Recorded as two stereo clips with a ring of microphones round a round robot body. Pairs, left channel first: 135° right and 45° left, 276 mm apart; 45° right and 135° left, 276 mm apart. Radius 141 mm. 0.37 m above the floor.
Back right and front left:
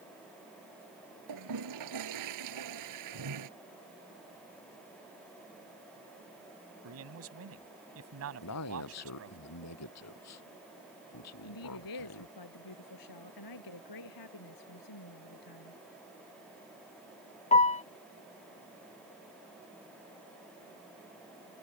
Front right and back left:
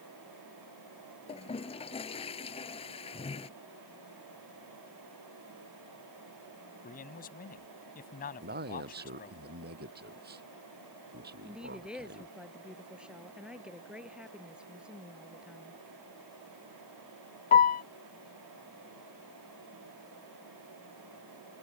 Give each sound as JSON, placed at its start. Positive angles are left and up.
{"t": 1.3, "sound": "a toilet flushing", "azimuth_deg": 25}
{"t": 6.8, "sound": "a man speaking", "azimuth_deg": 15}
{"t": 8.4, "sound": "a man speaking", "azimuth_deg": -170}
{"t": 11.4, "sound": "a woman speaking", "azimuth_deg": -140}
{"t": 17.5, "sound": "a piano", "azimuth_deg": -85}